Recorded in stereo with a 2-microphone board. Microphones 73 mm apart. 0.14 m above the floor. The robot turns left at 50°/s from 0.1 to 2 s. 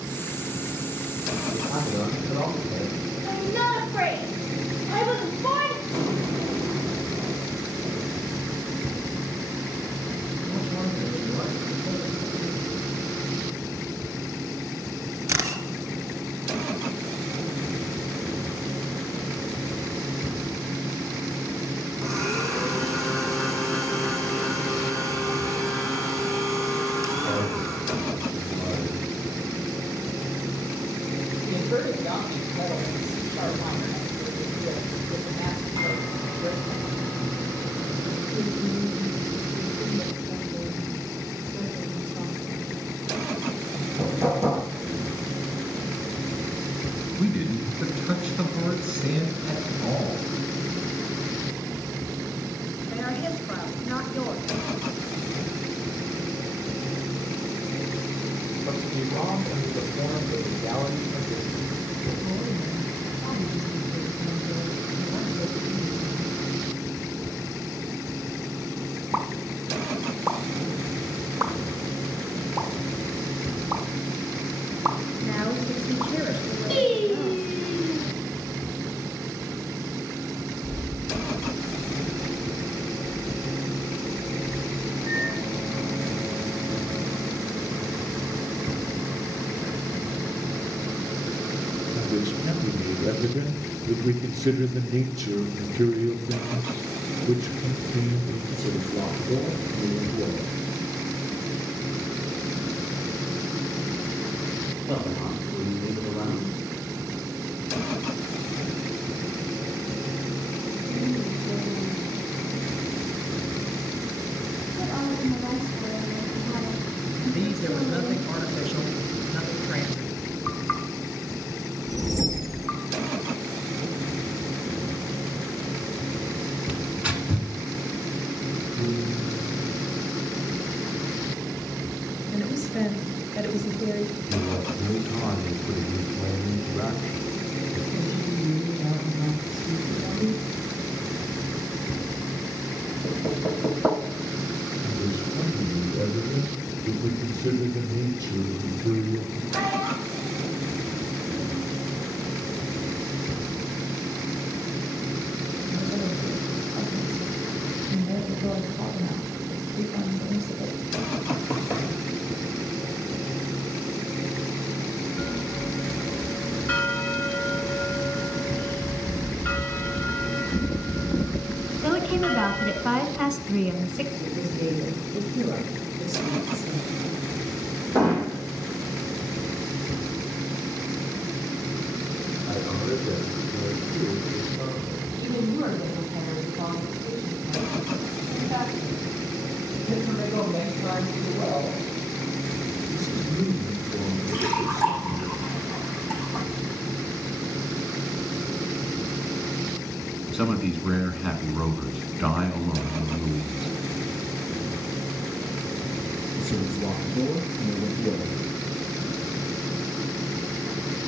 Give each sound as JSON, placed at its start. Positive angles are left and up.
{"t": 1.5, "sound": "a man speaking", "side_deg": -55, "distance_m": 4.5}
{"t": 3.2, "sound": "a shout", "side_deg": -30, "distance_m": 2.5}
{"t": 5.9, "sound": "an explosion", "side_deg": -70, "distance_m": 3.0}
{"t": 10.5, "sound": "a man speaking", "side_deg": -25, "distance_m": 1.7}
{"t": 15.3, "sound": "a camera shutter", "side_deg": -50, "distance_m": 1.5}
{"t": 22.0, "sound": "a blender", "side_deg": -45, "distance_m": 1.9}
{"t": 27.2, "sound": "a man speaking", "side_deg": -70, "distance_m": 4.5}
{"t": 31.4, "sound": "a woman speaking", "side_deg": -70, "distance_m": 3.0}
{"t": 35.8, "sound": "a microwave", "side_deg": -70, "distance_m": 3.5}
{"t": 38.3, "sound": "a woman speaking", "side_deg": -25, "distance_m": 5.0}
{"t": 43.7, "sound": "hammering", "side_deg": -40, "distance_m": 3.0}
{"t": 47.2, "sound": "a man speaking", "side_deg": -25, "distance_m": 1.5}
{"t": 52.9, "sound": "a woman speaking", "side_deg": 10, "distance_m": 1.7}
{"t": 58.6, "sound": "a man speaking", "side_deg": -65, "distance_m": 3.0}
{"t": 62.2, "sound": "a woman speaking", "side_deg": -55, "distance_m": 3.0}
{"t": 69.1, "sound": "a pop", "side_deg": -30, "distance_m": 1.0}
{"t": 75.2, "sound": "a woman speaking", "side_deg": -25, "distance_m": 2.5}
{"t": 76.7, "sound": "singing", "side_deg": -5, "distance_m": 3.0}
{"t": 80.6, "sound": "keys jangling", "side_deg": -65, "distance_m": 3.5}
{"t": 85.0, "sound": "a microwave", "side_deg": -55, "distance_m": 6.0}
{"t": 92.0, "sound": "a man speaking", "side_deg": -55, "distance_m": 1.8}
{"t": 98.5, "sound": "a man speaking", "side_deg": -55, "distance_m": 2.0}
{"t": 104.9, "sound": "a man speaking", "side_deg": -55, "distance_m": 3.5}
{"t": 110.8, "sound": "a woman speaking", "side_deg": -65, "distance_m": 4.5}
{"t": 114.8, "sound": "a woman speaking", "side_deg": -25, "distance_m": 3.0}
{"t": 117.2, "sound": "a man speaking", "side_deg": -5, "distance_m": 1.1}
{"t": 120.5, "sound": "knocking", "side_deg": 15, "distance_m": 1.3}
{"t": 121.9, "sound": "a whoosh", "side_deg": 0, "distance_m": 1.1}
{"t": 126.7, "sound": "tearing paper", "side_deg": -20, "distance_m": 1.6}
{"t": 128.8, "sound": "a piano", "side_deg": -45, "distance_m": 1.1}
{"t": 132.3, "sound": "a woman speaking", "side_deg": 0, "distance_m": 2.0}
{"t": 134.3, "sound": "a man speaking", "side_deg": 0, "distance_m": 1.8}
{"t": 137.9, "sound": "a woman speaking", "side_deg": -70, "distance_m": 7.0}
{"t": 143.0, "sound": "knocking", "side_deg": -20, "distance_m": 1.0}
{"t": 144.8, "sound": "a man speaking", "side_deg": -70, "distance_m": 4.5}
{"t": 149.5, "sound": "a child speaking", "side_deg": -70, "distance_m": 5.0}
{"t": 155.7, "sound": "a woman speaking", "side_deg": -55, "distance_m": 2.0}
{"t": 161.3, "sound": "knocking", "side_deg": -40, "distance_m": 3.0}
{"t": 165.2, "sound": "a bell", "side_deg": 25, "distance_m": 0.7}
{"t": 171.8, "sound": "a woman speaking", "side_deg": -10, "distance_m": 1.1}
{"t": 174.2, "sound": "a woman speaking", "side_deg": -55, "distance_m": 4.0}
{"t": 177.9, "sound": "hammering", "side_deg": -50, "distance_m": 3.5}
{"t": 182.5, "sound": "a man speaking", "side_deg": -55, "distance_m": 3.0}
{"t": 185.2, "sound": "a woman speaking", "side_deg": -65, "distance_m": 3.5}
{"t": 189.8, "sound": "a man speaking", "side_deg": -45, "distance_m": 5.0}
{"t": 192.9, "sound": "a man speaking", "side_deg": -50, "distance_m": 3.0}
{"t": 194.3, "sound": "a splash", "side_deg": -30, "distance_m": 3.5}
{"t": 200.3, "sound": "a man speaking", "side_deg": -10, "distance_m": 1.1}
{"t": 206.4, "sound": "a man speaking", "side_deg": -5, "distance_m": 3.5}